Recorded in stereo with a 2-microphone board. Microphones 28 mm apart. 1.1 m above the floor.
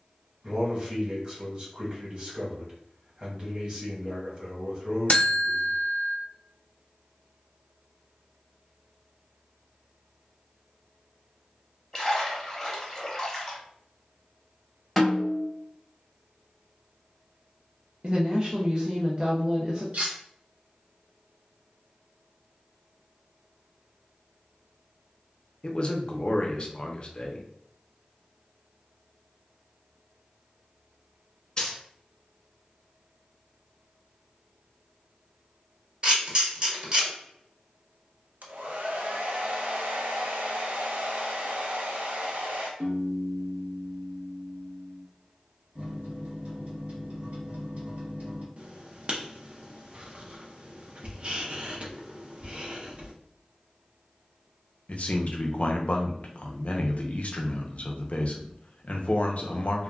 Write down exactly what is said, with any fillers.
Monofelix was quickly discovered, and Denise and Agatha were thrown into prison. The National Museum in Dublin is a It was a glorious August day. It seems to be quite abundant on many of the eastern mountains of the basin, and forms a marked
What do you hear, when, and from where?
0.4 s a man speaking: 30° right (ahead or behind), 1.3 m
5.1 s a buzzer: 55° left (ahead or behind), 0.8 m
11.9 s a splash: 15° left (ahead or behind), 1.2 m
15.0 s a snare drum: centre (ahead or behind), 0.8 m
18.0 s a woman speaking: 30° right (ahead or behind), 0.5 m
19.9 s cutlery clinking: 55° right (ahead or behind), 0.8 m
25.6 s a man speaking: 35° left (ahead or behind), 0.6 m
31.6 s a dropped coin: 25° left (ahead or behind), 1.1 m
36.0 s a camera shutter: 35° right (ahead or behind), 1.2 m
38.4 s a hair dryer: 80° right, 0.6 m
42.8 s a piano: 50° right (ahead or behind), 0.6 m
45.8 s a microwave: 60° right (ahead or behind), 1.3 m
48.6 s writing: 45° right (ahead or behind), 0.5 m
54.9 s a man speaking: 55° left (ahead or behind), 0.6 m